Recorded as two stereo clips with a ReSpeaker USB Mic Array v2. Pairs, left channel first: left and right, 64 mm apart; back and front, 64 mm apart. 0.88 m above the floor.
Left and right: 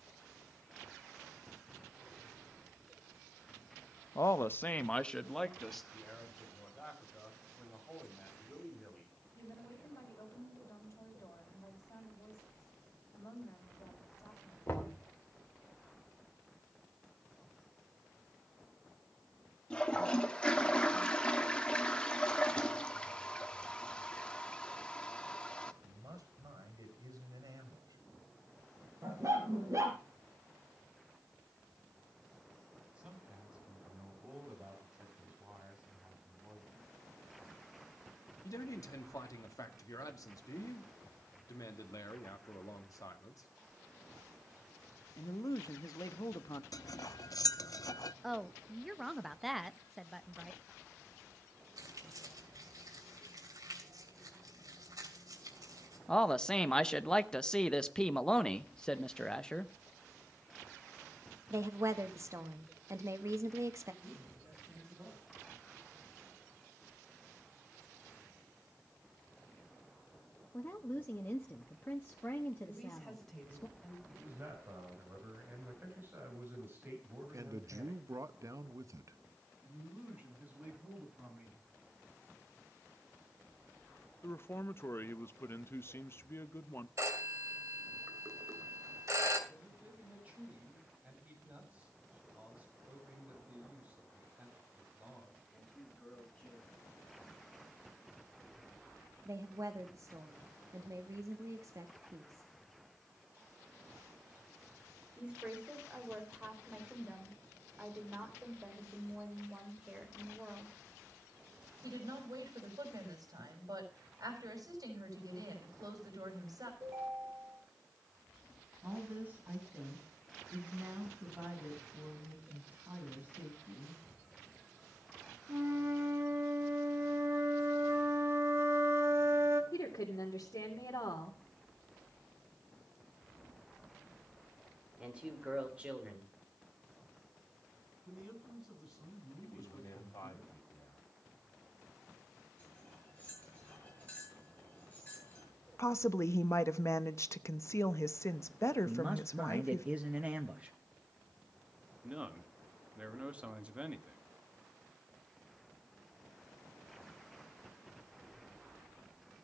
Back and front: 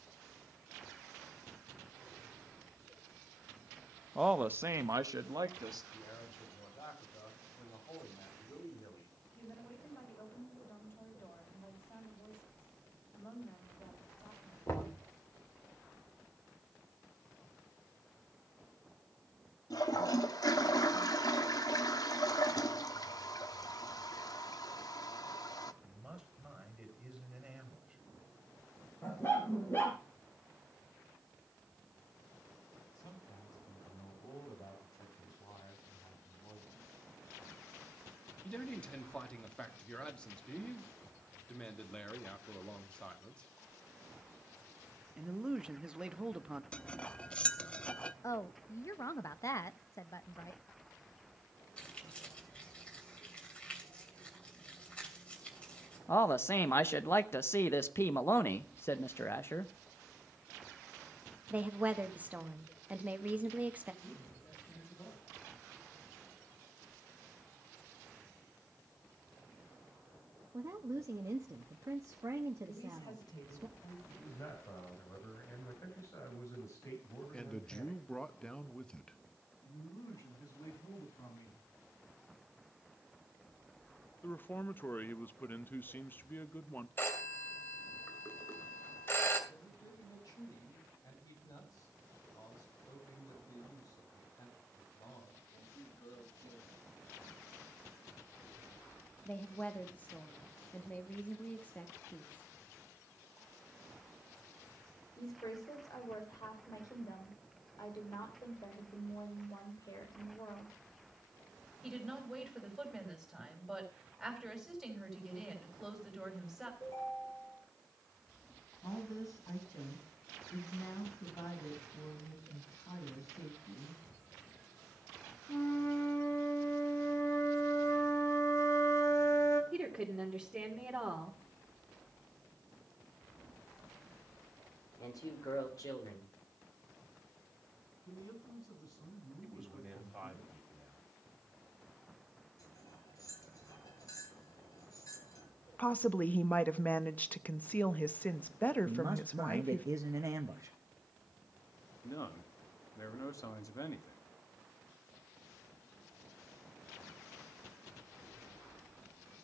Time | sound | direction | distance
4.2 | a man speaking | 90° left | 0.5 m
5.9 | a man speaking | 170° left | 5 m
9.3 | a woman speaking | 135° left | 4 m
14.7 | knocking | 140° left | 3 m
19.7 | a toilet flushing | 165° left | 0.8 m
25.8 | a man speaking | 80° right | 4.5 m
29.0 | a dog barking | 130° right | 3.5 m
33.0 | a man speaking | 165° right | 5.5 m
38.4 | a man speaking | 105° left | 2.0 m
45.2 | a man speaking | 75° left | 0.8 m
46.7 | cutlery clinking | 105° left | 0.5 m
48.2 | a woman speaking | straight behind | 0.7 m
51.8 | keys jangling | 110° right | 3 m
56.1 | a man speaking | 160° left | 0.8 m
61.5 | a woman speaking | 65° right | 1.2 m
64.0 | a man speaking | 135° right | 5.5 m
70.5 | a woman speaking | 35° left | 1.0 m
72.7 | a woman speaking | 175° left | 4 m
74.1 | a man speaking | 145° right | 5 m
77.3 | a man speaking | 105° right | 0.8 m
79.6 | a man speaking | 160° right | 9.5 m
84.2 | a man speaking | 125° left | 0.7 m
87.0 | a phone ringing | 125° right | 2 m
89.5 | a man speaking | 160° right | 6.5 m
95.5 | a man speaking | 165° left | 9.5 m
99.2 | a woman speaking | 120° right | 1.3 m
105.2 | a woman speaking | 165° right | 3.5 m
111.8 | a woman speaking | 90° right | 5.5 m
116.8 | a ringtone | 145° right | 5.5 m
118.8 | a woman speaking | 150° right | 7 m
125.5 | a flute | 135° right | 1.6 m
129.7 | a woman speaking | 75° left | 2.5 m
135.0 | a man speaking | 160° right | 3.5 m
138.0 | a man speaking | 170° right | 8 m
139.4 | a man speaking | 80° left | 3 m
142.6 | cutlery clinking | 160° left | 9.5 m
145.8 | a woman speaking | 120° left | 0.8 m
148.8 | a man speaking | 25° right | 0.8 m
152.0 | a man speaking | 160° right | 1.4 m